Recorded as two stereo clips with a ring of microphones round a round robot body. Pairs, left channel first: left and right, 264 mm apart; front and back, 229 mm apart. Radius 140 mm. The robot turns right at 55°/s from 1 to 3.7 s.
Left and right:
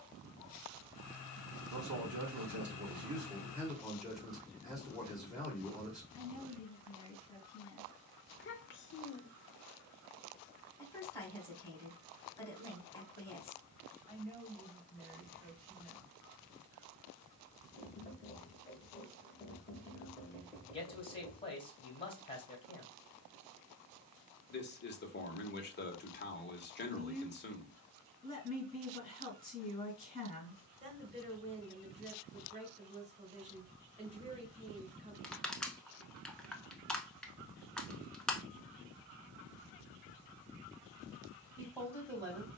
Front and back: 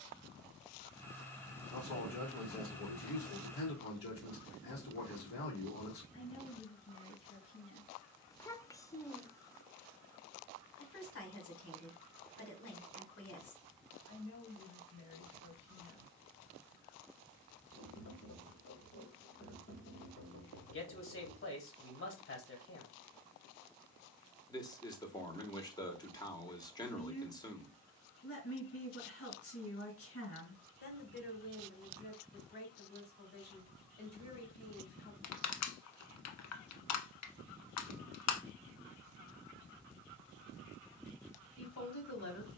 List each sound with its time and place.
1.7 s a man speaking: 110° right, 3 m; by 6.0 s straight ahead, 3 m
6.1 s a woman speaking: 15° left, 3.5 m
8.3 s a child speaking: 70° left, 0.7 m
10.8 s a woman speaking: 10° left, 3 m
14.1 s a woman speaking: 10° left, 2.5 m
17.8 s tapping: 20° left, 2 m
20.7 s a man speaking: 20° left, 2.5 m
24.5 s a man speaking: 65° left, 1.4 m
26.9 s a woman speaking: 15° left, 3.5 m
30.8 s a woman speaking: 30° right, 2.0 m
35.2 s crushing: 5° left, 0.7 m
41.6 s a woman speaking: 10° right, 3 m